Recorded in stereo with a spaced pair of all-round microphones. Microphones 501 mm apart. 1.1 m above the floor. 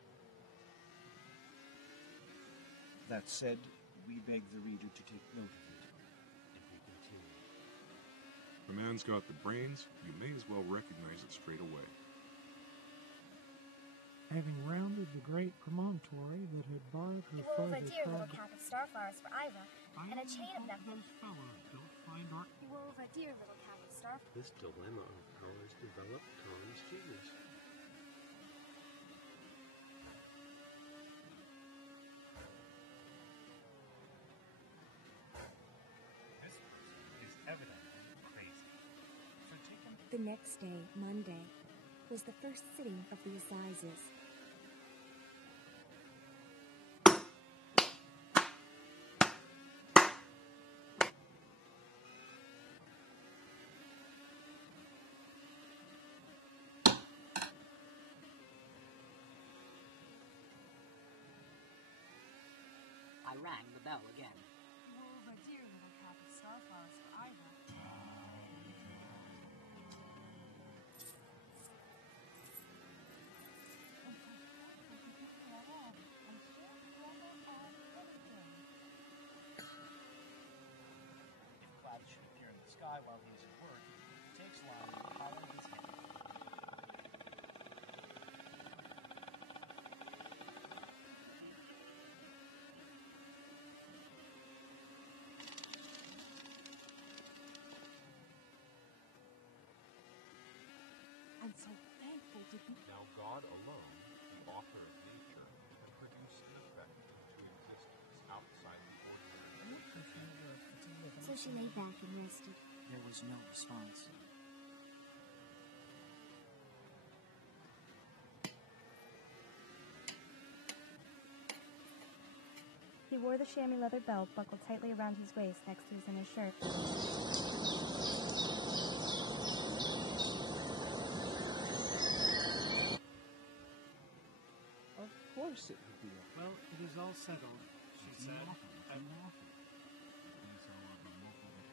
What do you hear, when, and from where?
3.1 s a man speaking: 60° left (ahead or behind); by 7.4 s 45° left (ahead or behind)
8.7 s a man speaking: 45° right (ahead or behind)
14.3 s a man speaking: 40° right (ahead or behind)
17.4 s a woman speaking: 85° left
20.0 s a man speaking: 35° left (ahead or behind)
22.6 s a woman speaking: 55° right (ahead or behind)
24.3 s a man speaking: 30° left (ahead or behind)
30.0 s knocking: 85° right
36.4 s a man speaking: 55° left (ahead or behind)
40.1 s a woman speaking: 20° right (ahead or behind)
47.0 s a clap: centre (ahead or behind)
52.0 s a squeak: 40° right (ahead or behind)
56.9 s a thud: 55° right (ahead or behind)
63.2 s a man speaking: 45° right (ahead or behind)
64.9 s a woman speaking: 65° left (ahead or behind)
67.7 s singing: 45° right (ahead or behind)
70.9 s keys jangling: 60° right (ahead or behind)
74.0 s a woman speaking: 65° right (ahead or behind)
79.6 s a chime: 5° left (ahead or behind)
81.6 s a man speaking: 90° left
84.8 s a rattle: 10° left (ahead or behind)
91.0 s laughter: 70° right (ahead or behind)
95.4 s frying: 50° right (ahead or behind)
101.4 s a woman speaking: 80° left
102.8 s a man speaking: 75° right (ahead or behind)
109.5 s a woman speaking: 30° left (ahead or behind)
111.2 s a woman speaking: 35° right (ahead or behind)
112.9 s a man speaking: 50° right (ahead or behind)
118.4 s chopping: 45° right (ahead or behind)
123.1 s a woman speaking: 65° left (ahead or behind)
126.6 s a bird: 10° right (ahead or behind)
133.1 s a chime: 30° right (ahead or behind)
135.0 s a man speaking: 10° right (ahead or behind)
136.3 s a man speaking: 35° right (ahead or behind)
138.0 s a man speaking: 35° right (ahead or behind)